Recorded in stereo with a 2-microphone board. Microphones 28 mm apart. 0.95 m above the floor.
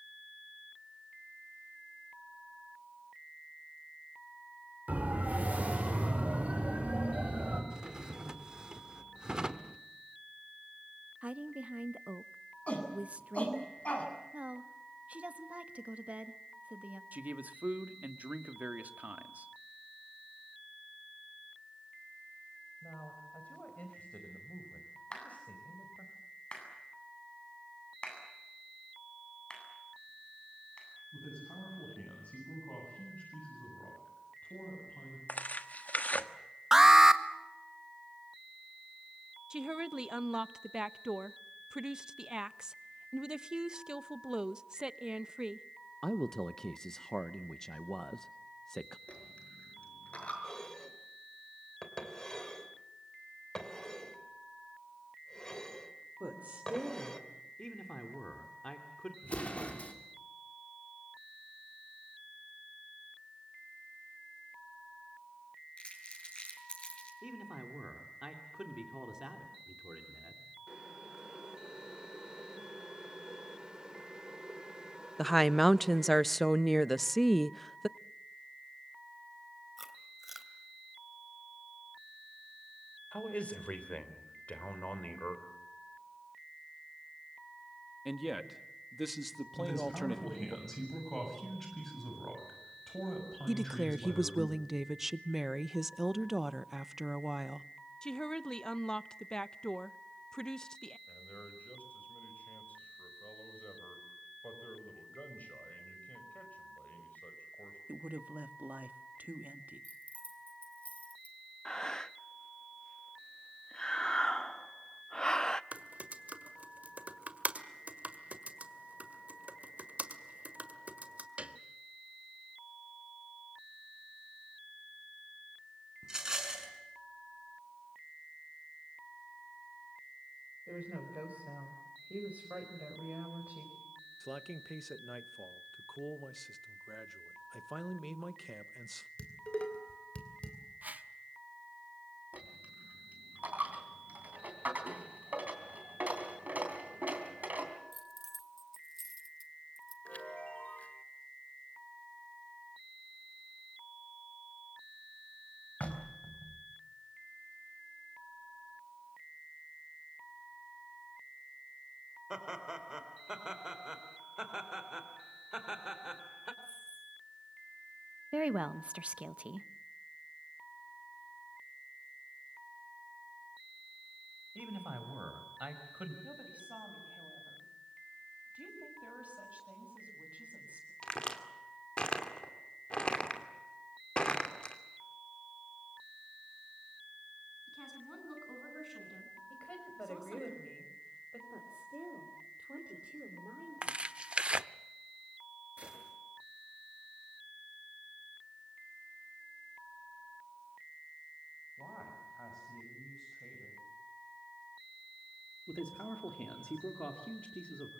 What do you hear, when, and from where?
4.9 s a siren: 75° right (ahead or behind), 4.5 m; by 7.6 s 60° right (ahead or behind), 7.5 m
7.7 s a drawer: 30° right (ahead or behind), 1.1 m
11.2 s a woman speaking: 55° right (ahead or behind), 0.6 m
12.7 s a shout: 60° left (ahead or behind), 8.5 m
14.3 s a woman speaking: 60° right (ahead or behind), 1.7 m
17.1 s a man speaking: 85° right, 1.5 m
22.8 s a man speaking: 65° left (ahead or behind), 4 m
25.1 s a clap: 40° left (ahead or behind), 8.5 m
31.1 s a man speaking: 75° left (ahead or behind), 9 m
35.3 s tearing paper: 75° left (ahead or behind), 1.4 m
36.7 s an alarm: 15° right (ahead or behind), 1.5 m
39.5 s a woman speaking: 30° right (ahead or behind), 0.7 m
46.0 s a man speaking: 20° left (ahead or behind), 0.6 m
49.1 s a dropped coin: 60° left (ahead or behind), 6.5 m
50.4 s dishes clattering: 20° left (ahead or behind), 2.5 m
56.2 s a woman speaking: 70° right (ahead or behind), 3 m
57.6 s a man speaking: 35° left (ahead or behind), 2 m
59.2 s an explosion: 55° left (ahead or behind), 3 m
65.8 s crumpling: 40° left (ahead or behind), 7 m
67.2 s a man speaking: 25° right (ahead or behind), 2.5 m
70.7 s boiling: 30° right (ahead or behind), 2.5 m
75.2 s a woman speaking: centre (ahead or behind), 0.5 m
79.8 s chewing: 10° right (ahead or behind), 2.5 m
83.1 s a man speaking: 60° left (ahead or behind), 3 m
88.0 s a man speaking: 5° right (ahead or behind), 1.5 m
89.6 s a man speaking: 15° left (ahead or behind), 7.5 m
93.5 s a woman speaking: 15° right (ahead or behind), 0.7 m
98.0 s a woman speaking: 30° left (ahead or behind), 0.6 m
101.1 s a man speaking: 85° left, 5 m
107.9 s a man speaking: 80° right, 1.3 m
109.8 s keys jangling: 65° left (ahead or behind), 3 m
111.7 s breathing: 25° left (ahead or behind), 0.6 m
115.7 s typing on a keyboard: 70° right (ahead or behind), 1.6 m
121.4 s a piano: 60° right (ahead or behind), 1.5 m
126.0 s a rattle: 20° right (ahead or behind), 6 m
130.7 s a woman speaking: 65° right (ahead or behind), 4.5 m
134.2 s a man speaking: 5° left (ahead or behind), 1.0 m
139.2 s dishes clattering: 45° left (ahead or behind), 3 m
140.8 s a whoosh: 85° right, 1.0 m
142.3 s a dropped coin: 85° right, 3.5 m
147.9 s keys jangling: 5° right (ahead or behind), 1.3 m
150.1 s a chime: 65° left (ahead or behind), 1.6 m
155.8 s knocking: 65° left (ahead or behind), 4 m
162.3 s laughter: 25° right (ahead or behind), 3.5 m
166.6 s keys jangling: 40° left (ahead or behind), 8.5 m
168.3 s a woman speaking: 50° right (ahead or behind), 0.8 m
174.6 s a man speaking: 80° right, 4.5 m
176.2 s a woman speaking: 55° right (ahead or behind), 7 m
181.0 s a crack: 40° left (ahead or behind), 2.5 m
187.7 s a woman speaking: centre (ahead or behind), 9 m
189.5 s a woman speaking: 50° left (ahead or behind), 6 m
191.5 s a woman speaking: 55° right (ahead or behind), 3.5 m
193.8 s tearing paper: 45° right (ahead or behind), 0.7 m
195.8 s a gunshot: 45° right (ahead or behind), 8 m
201.8 s a woman speaking: 15° left (ahead or behind), 6 m
205.7 s a man speaking: 45° left (ahead or behind), 2.5 m